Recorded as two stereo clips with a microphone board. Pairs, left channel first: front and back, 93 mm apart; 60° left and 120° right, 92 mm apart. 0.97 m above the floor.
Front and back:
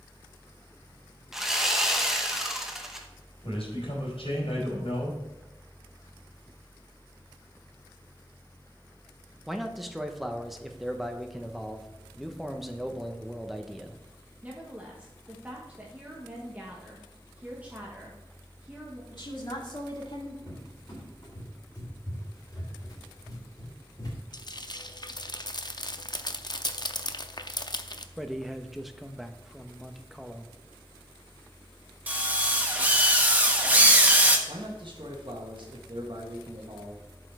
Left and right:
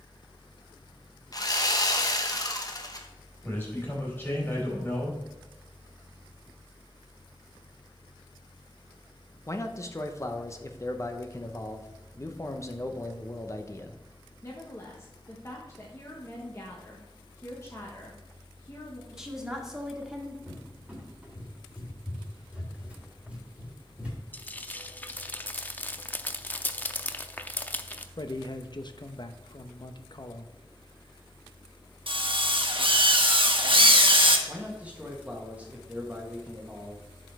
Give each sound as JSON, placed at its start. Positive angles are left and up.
{"t": 1.3, "sound": "sawing", "azimuth_deg": 95, "distance_m": 1.0}
{"t": 3.4, "sound": "a man speaking", "azimuth_deg": -5, "distance_m": 4.0}
{"t": 9.5, "sound": "a man speaking", "azimuth_deg": 90, "distance_m": 0.8}
{"t": 14.4, "sound": "a woman speaking", "azimuth_deg": 110, "distance_m": 1.2}
{"t": 19.1, "sound": "a woman speaking", "azimuth_deg": -35, "distance_m": 1.8}
{"t": 20.5, "sound": "a cupboard door", "azimuth_deg": -45, "distance_m": 3.5}
{"t": 24.3, "sound": "frying", "azimuth_deg": -5, "distance_m": 0.5}
{"t": 28.2, "sound": "a man speaking", "azimuth_deg": 90, "distance_m": 0.7}
{"t": 32.1, "sound": "a drill", "azimuth_deg": -105, "distance_m": 1.0}
{"t": 34.5, "sound": "a man speaking", "azimuth_deg": 165, "distance_m": 1.4}